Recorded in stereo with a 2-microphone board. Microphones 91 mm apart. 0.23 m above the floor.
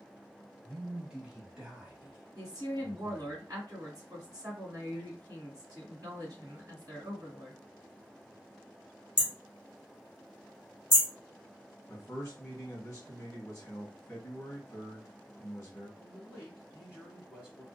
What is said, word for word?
When did he die? The Assyrian warlord afterwards forced several Nairi kings to acknowledge him as their overlord. The first meeting of this committee was held February third and was very... The late E. Jordan Westbrook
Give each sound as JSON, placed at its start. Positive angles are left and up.
{"t": 0.6, "sound": "a man speaking", "side_deg": -10, "distance_m": 1.7}
{"t": 2.4, "sound": "a woman speaking", "side_deg": -50, "distance_m": 1.8}
{"t": 9.2, "sound": "hammering", "side_deg": 80, "distance_m": 0.7}
{"t": 11.9, "sound": "a man speaking", "side_deg": 20, "distance_m": 1.2}
{"t": 16.0, "sound": "a man speaking", "side_deg": -10, "distance_m": 1.0}